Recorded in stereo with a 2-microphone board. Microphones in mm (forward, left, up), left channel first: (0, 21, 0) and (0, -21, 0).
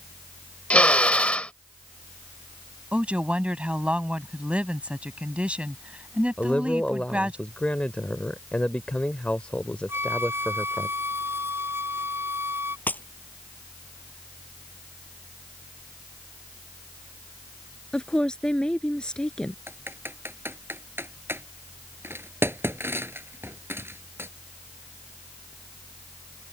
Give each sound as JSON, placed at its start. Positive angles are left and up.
{"t": 0.7, "sound": "a drill", "side_deg": 30}
{"t": 2.9, "sound": "a woman speaking", "side_deg": -30}
{"t": 6.4, "sound": "a man speaking", "side_deg": 30}
{"t": 9.9, "sound": "a flute", "side_deg": -70}
{"t": 12.9, "sound": "breaking glass", "side_deg": 45}
{"t": 17.9, "sound": "a woman speaking", "side_deg": 20}
{"t": 19.7, "sound": "typing on a keyboard", "side_deg": -70}